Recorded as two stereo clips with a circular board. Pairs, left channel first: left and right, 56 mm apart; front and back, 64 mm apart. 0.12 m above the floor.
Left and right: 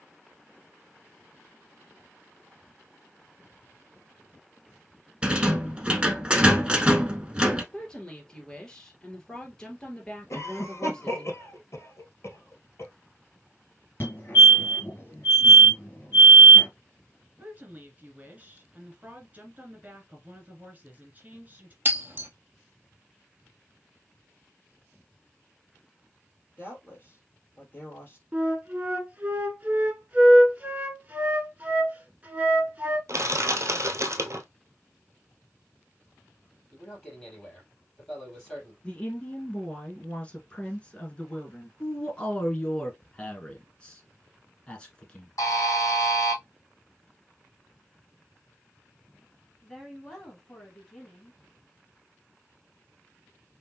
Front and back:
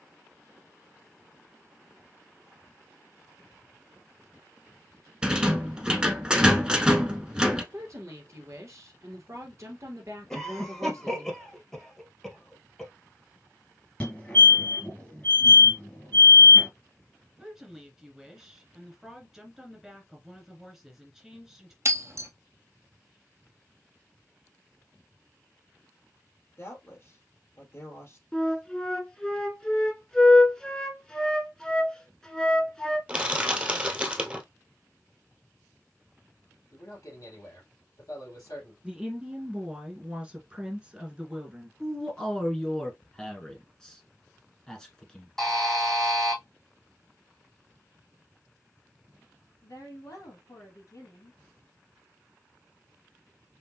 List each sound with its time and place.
5.2 s a rattle: 130° right, 0.9 m
7.7 s a woman speaking: 160° left, 2.0 m
10.3 s a cough: 75° left, 1.9 m
14.0 s a fire alarm: 60° left, 3 m
17.4 s a woman speaking: 105° right, 1.8 m
21.9 s breaking glass: 140° right, 0.9 m
26.6 s a woman speaking: 45° left, 3 m
28.3 s a flute: 70° right, 1.0 m
33.1 s crushing: 110° right, 1.0 m
36.7 s a man speaking: 15° left, 3.5 m
38.8 s a woman speaking: 125° left, 1.3 m
41.8 s a man speaking: 60° left, 1.1 m
45.4 s a buzzer: 85° left, 1.7 m
49.6 s a woman speaking: 10° left, 3 m